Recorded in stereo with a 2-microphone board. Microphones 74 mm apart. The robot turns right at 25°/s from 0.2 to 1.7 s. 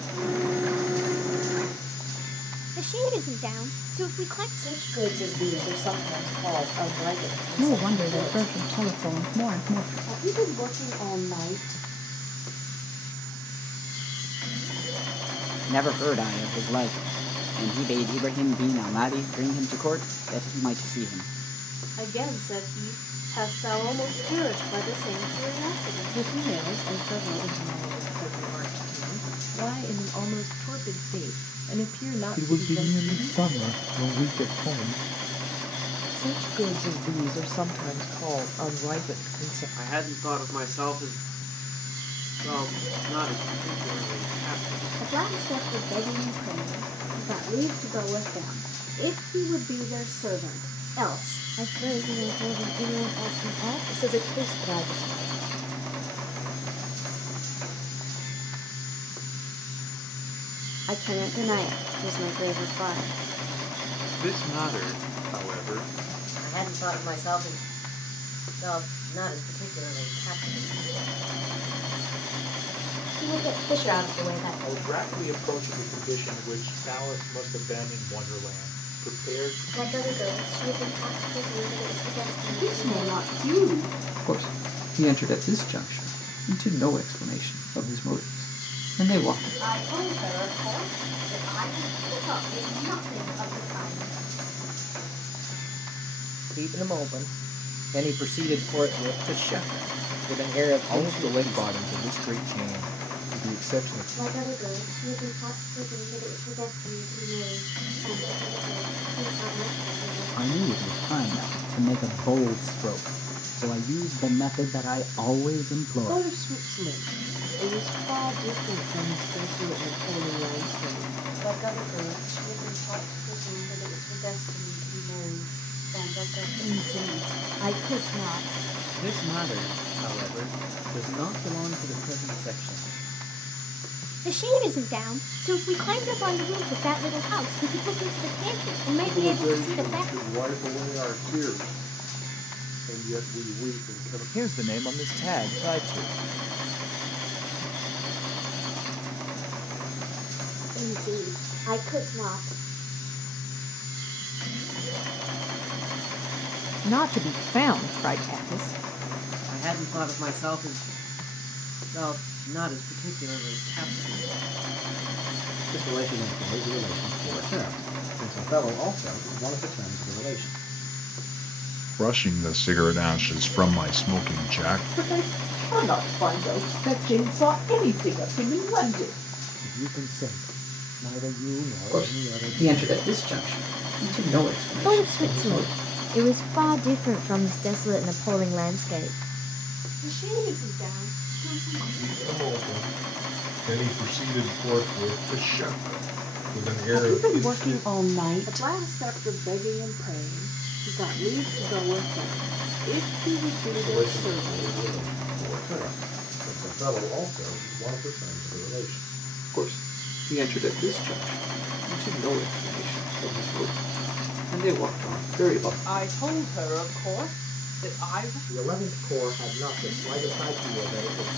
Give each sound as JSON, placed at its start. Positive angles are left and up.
{"t": 2.8, "sound": "a woman speaking", "side_deg": -20, "distance_m": 0.6}
{"t": 4.6, "sound": "a woman speaking", "side_deg": -35, "distance_m": 5.0}
{"t": 7.6, "sound": "a woman speaking", "side_deg": -20, "distance_m": 1.2}
{"t": 10.1, "sound": "a woman speaking", "side_deg": 40, "distance_m": 2.0}
{"t": 15.7, "sound": "a man speaking", "side_deg": 10, "distance_m": 0.6}
{"t": 22.0, "sound": "a woman speaking", "side_deg": 45, "distance_m": 2.0}
{"t": 26.1, "sound": "a woman speaking", "side_deg": 15, "distance_m": 2.0}
{"t": 32.4, "sound": "a man speaking", "side_deg": 55, "distance_m": 0.6}
{"t": 36.2, "sound": "a woman speaking", "side_deg": 10, "distance_m": 0.9}
{"t": 39.8, "sound": "a woman speaking", "side_deg": -15, "distance_m": 2.5}
{"t": 45.0, "sound": "a woman speaking", "side_deg": -60, "distance_m": 1.4}
{"t": 51.6, "sound": "a woman speaking", "side_deg": -20, "distance_m": 0.6}
{"t": 53.9, "sound": "a woman speaking", "side_deg": 50, "distance_m": 1.2}
{"t": 60.9, "sound": "a woman speaking", "side_deg": -65, "distance_m": 1.1}
{"t": 64.2, "sound": "a man speaking", "side_deg": 15, "distance_m": 1.3}
{"t": 66.4, "sound": "a woman speaking", "side_deg": 65, "distance_m": 3.5}
{"t": 73.2, "sound": "a woman speaking", "side_deg": 70, "distance_m": 3.0}
{"t": 74.6, "sound": "a man speaking", "side_deg": 65, "distance_m": 2.5}
{"t": 79.8, "sound": "a woman speaking", "side_deg": -20, "distance_m": 3.5}
{"t": 82.5, "sound": "a woman speaking", "side_deg": -55, "distance_m": 7.0}
{"t": 84.3, "sound": "a man speaking", "side_deg": 50, "distance_m": 1.6}
{"t": 89.6, "sound": "a woman speaking", "side_deg": -30, "distance_m": 4.5}
{"t": 96.6, "sound": "a man speaking", "side_deg": -35, "distance_m": 1.0}
{"t": 100.9, "sound": "a man speaking", "side_deg": -45, "distance_m": 0.9}
{"t": 104.2, "sound": "a woman speaking", "side_deg": -60, "distance_m": 3.5}
{"t": 110.3, "sound": "a man speaking", "side_deg": 50, "distance_m": 0.7}
{"t": 116.0, "sound": "a woman speaking", "side_deg": -70, "distance_m": 1.6}
{"t": 121.4, "sound": "a woman speaking", "side_deg": 60, "distance_m": 4.0}
{"t": 126.6, "sound": "a woman speaking", "side_deg": -40, "distance_m": 1.6}
{"t": 129.0, "sound": "a man speaking", "side_deg": -15, "distance_m": 1.2}
{"t": 134.2, "sound": "a woman speaking", "side_deg": -15, "distance_m": 1.1}
{"t": 139.0, "sound": "a man speaking", "side_deg": 0, "distance_m": 1.7}
{"t": 144.3, "sound": "a man speaking", "side_deg": 35, "distance_m": 0.5}
{"t": 150.8, "sound": "a woman speaking", "side_deg": -75, "distance_m": 2.5}
{"t": 156.8, "sound": "a woman speaking", "side_deg": 35, "distance_m": 0.6}
{"t": 159.5, "sound": "a woman speaking", "side_deg": -25, "distance_m": 1.7}
{"t": 165.7, "sound": "a man speaking", "side_deg": 45, "distance_m": 1.9}
{"t": 172.0, "sound": "a man speaking", "side_deg": 10, "distance_m": 0.7}
{"t": 175.0, "sound": "a woman speaking", "side_deg": 40, "distance_m": 2.0}
{"t": 179.6, "sound": "a man speaking", "side_deg": -55, "distance_m": 1.0}
{"t": 181.9, "sound": "a man speaking", "side_deg": -55, "distance_m": 3.5}
{"t": 184.7, "sound": "a woman speaking", "side_deg": -20, "distance_m": 0.8}
{"t": 190.0, "sound": "a woman speaking", "side_deg": -60, "distance_m": 6.0}
{"t": 192.0, "sound": "a man speaking", "side_deg": -40, "distance_m": 5.5}
{"t": 196.9, "sound": "a woman speaking", "side_deg": 0, "distance_m": 1.4}
{"t": 198.5, "sound": "a woman speaking", "side_deg": -60, "distance_m": 1.8}
{"t": 203.7, "sound": "a man speaking", "side_deg": -40, "distance_m": 3.5}
{"t": 209.5, "sound": "a man speaking", "side_deg": 30, "distance_m": 4.5}
{"t": 215.8, "sound": "a woman speaking", "side_deg": 25, "distance_m": 3.0}
{"t": 218.5, "sound": "a man speaking", "side_deg": -55, "distance_m": 6.5}